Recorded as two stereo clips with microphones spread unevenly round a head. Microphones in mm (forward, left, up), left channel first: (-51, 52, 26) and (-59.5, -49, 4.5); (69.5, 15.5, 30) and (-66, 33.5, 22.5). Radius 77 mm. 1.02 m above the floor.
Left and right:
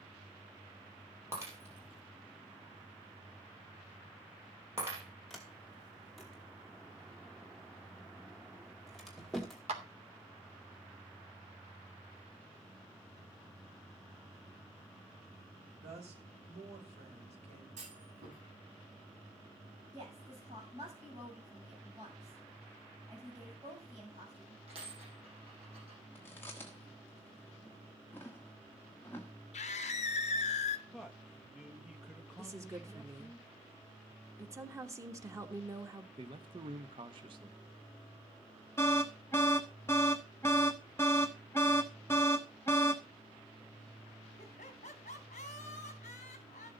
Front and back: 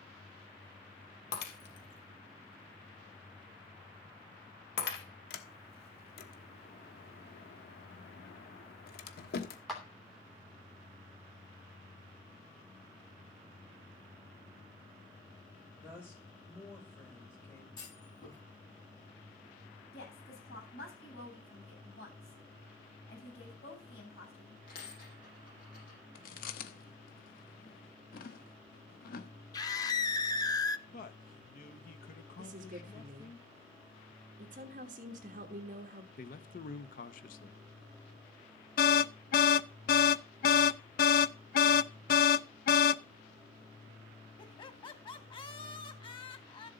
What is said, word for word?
Thus, more frames came. Yes, this cloth must be woven from me at once. And he gave both the imposter. But he knew he could accomplish. This is good for me. It somehow seems to help me know how. They left the room cautiously.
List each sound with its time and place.
1.3 s breaking glass: 15° right, 3 m
5.3 s a sliding door: straight ahead, 1.2 m
9.7 s a clap: 95° right, 2.5 m
15.8 s a woman speaking: 85° right, 5.5 m
17.8 s a clunk: 70° right, 9 m
19.9 s a woman speaking: 30° right, 8 m
24.7 s a dropped coin: 40° right, 7 m
26.1 s chewing: 10° left, 1.2 m
29.5 s a scream: 55° left, 1.0 m
30.9 s a man speaking: 10° right, 1.5 m
32.4 s a woman speaking: 150° right, 1.3 m
36.2 s a man speaking: 40° right, 0.8 m
38.8 s an alarm: 10° left, 0.6 m
44.4 s laughter: 45° left, 2.5 m